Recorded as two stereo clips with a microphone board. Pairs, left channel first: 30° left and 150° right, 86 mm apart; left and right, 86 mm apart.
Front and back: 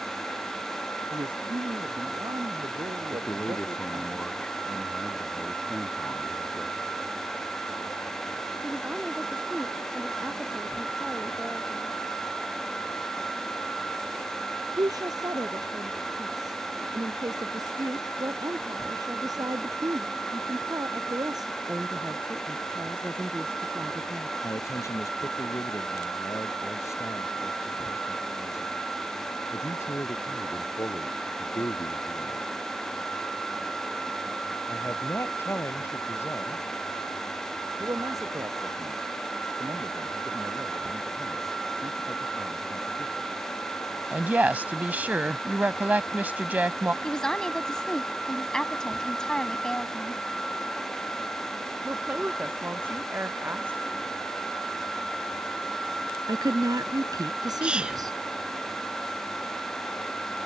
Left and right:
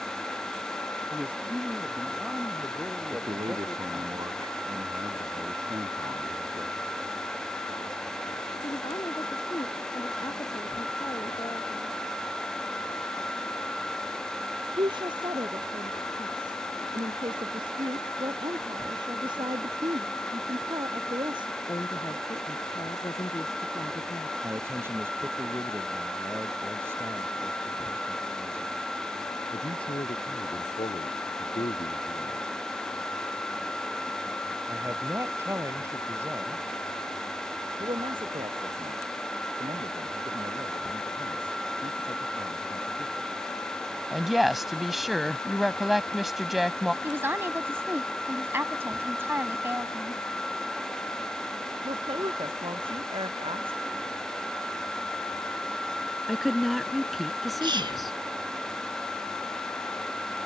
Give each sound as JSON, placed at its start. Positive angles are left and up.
{"t": 1.1, "sound": "a man speaking", "azimuth_deg": -160}
{"t": 3.1, "sound": "a man speaking", "azimuth_deg": -50}
{"t": 8.6, "sound": "a woman speaking", "azimuth_deg": 135}
{"t": 14.8, "sound": "a woman speaking", "azimuth_deg": -110}
{"t": 21.7, "sound": "a woman speaking", "azimuth_deg": 145}
{"t": 24.4, "sound": "a man speaking", "azimuth_deg": -25}
{"t": 29.5, "sound": "a man speaking", "azimuth_deg": 90}
{"t": 34.7, "sound": "a man speaking", "azimuth_deg": -30}
{"t": 37.8, "sound": "a man speaking", "azimuth_deg": -100}
{"t": 44.1, "sound": "a woman speaking", "azimuth_deg": -175}
{"t": 47.0, "sound": "a woman speaking", "azimuth_deg": -45}
{"t": 51.8, "sound": "a woman speaking", "azimuth_deg": -85}
{"t": 56.3, "sound": "a woman speaking", "azimuth_deg": 180}
{"t": 57.6, "sound": "whispering", "azimuth_deg": -75}